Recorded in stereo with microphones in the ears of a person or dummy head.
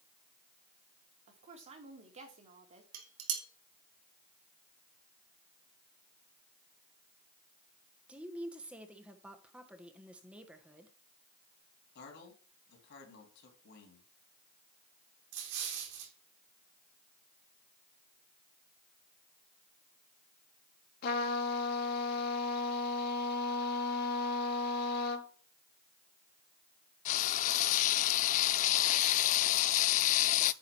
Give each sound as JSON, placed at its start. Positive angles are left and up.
{"t": 1.3, "sound": "a woman speaking", "side_deg": -40, "distance_m": 2.0}
{"t": 2.9, "sound": "dishes clattering", "side_deg": -75, "distance_m": 2.5}
{"t": 8.1, "sound": "a woman speaking", "side_deg": -10, "distance_m": 1.6}
{"t": 11.9, "sound": "a man speaking", "side_deg": 70, "distance_m": 4.0}
{"t": 15.3, "sound": "an explosion", "side_deg": -75, "distance_m": 4.0}
{"t": 21.0, "sound": "a trumpet", "side_deg": 60, "distance_m": 1.9}
{"t": 27.1, "sound": "frying", "side_deg": 45, "distance_m": 0.5}